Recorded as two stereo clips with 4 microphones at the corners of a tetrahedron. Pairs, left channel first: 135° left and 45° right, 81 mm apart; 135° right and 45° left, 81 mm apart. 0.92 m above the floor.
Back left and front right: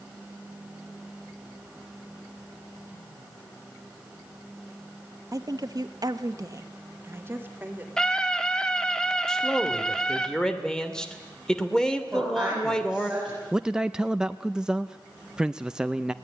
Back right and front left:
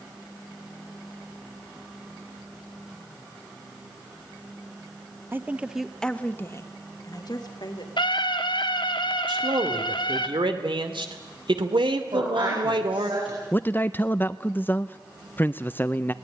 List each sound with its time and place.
5.3 s a woman speaking: 10° right, 1.3 m; by 7.9 s 115° right, 2.5 m
8.0 s a scream: 145° right, 2.0 m
9.3 s a man speaking: 55° left, 2.5 m
12.1 s a woman speaking: 40° left, 7 m
13.5 s a man speaking: 110° right, 0.5 m